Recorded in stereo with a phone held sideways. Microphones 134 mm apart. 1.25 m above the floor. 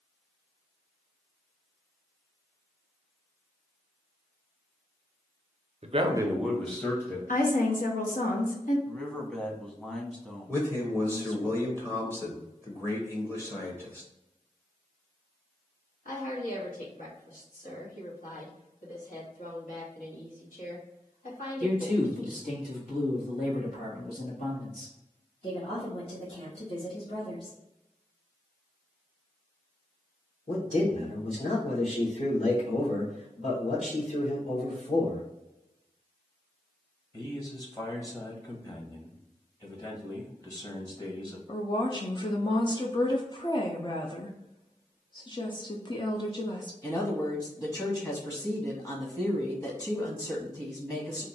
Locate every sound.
5.8 s a man speaking: 50° right (ahead or behind), 0.6 m; by 7.2 s 20° left (ahead or behind), 1.3 m
7.3 s a woman speaking: 80° left, 1.0 m
8.9 s a man speaking: 5° left (ahead or behind), 0.9 m
10.5 s a man speaking: 15° left (ahead or behind), 0.8 m
16.1 s a woman speaking: 80° left, 1.5 m
21.6 s a man speaking: 85° left, 1.7 m
25.4 s a woman speaking: 50° left (ahead or behind), 1.1 m
30.5 s a man speaking: 55° left (ahead or behind), 1.5 m
37.1 s a man speaking: 25° left (ahead or behind), 1.0 m
41.5 s a woman speaking: 35° left (ahead or behind), 0.5 m
46.8 s a woman speaking: 25° left (ahead or behind), 1.2 m